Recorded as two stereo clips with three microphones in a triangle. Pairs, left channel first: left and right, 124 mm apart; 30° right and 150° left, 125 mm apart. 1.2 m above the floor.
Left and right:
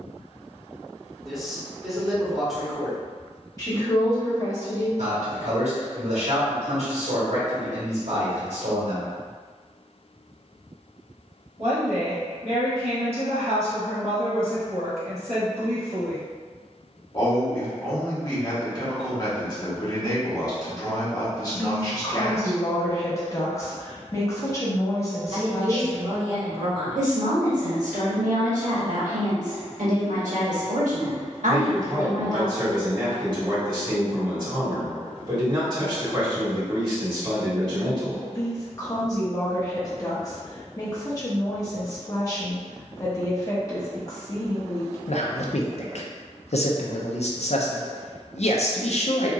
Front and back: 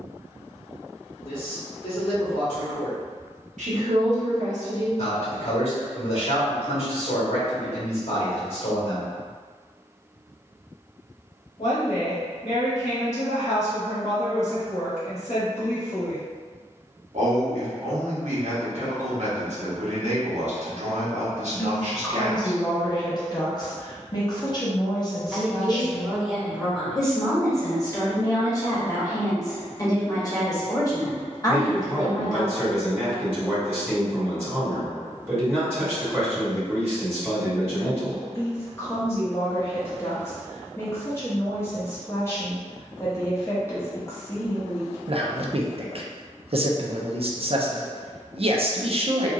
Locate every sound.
1.2 s a man speaking: straight ahead, 0.9 m
3.6 s a woman speaking: 150° left, 1.2 m
5.0 s a man speaking: 65° right, 1.4 m
11.6 s a woman speaking: 50° right, 1.2 m
17.1 s a man speaking: 145° left, 1.2 m
21.5 s a woman speaking: 25° left, 1.0 m
25.3 s a woman speaking: 125° right, 1.8 m
26.9 s a woman speaking: 90° right, 1.3 m
31.5 s a man speaking: 140° right, 1.7 m
38.3 s a woman speaking: 35° left, 0.7 m
45.1 s a man speaking: 115° left, 0.5 m